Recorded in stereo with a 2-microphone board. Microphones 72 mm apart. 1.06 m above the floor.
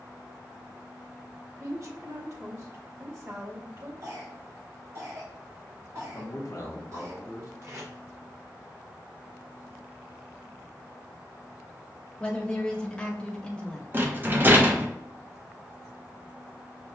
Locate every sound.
1.5 s a woman speaking: 45° right (ahead or behind), 1.9 m
4.0 s a cough: 45° right (ahead or behind), 1.0 m
6.1 s a man speaking: 55° left (ahead or behind), 1.1 m
7.6 s tape being pulled: 55° right (ahead or behind), 2 m
12.2 s a woman speaking: 15° left (ahead or behind), 0.9 m
13.9 s a rattle: 30° right (ahead or behind), 0.7 m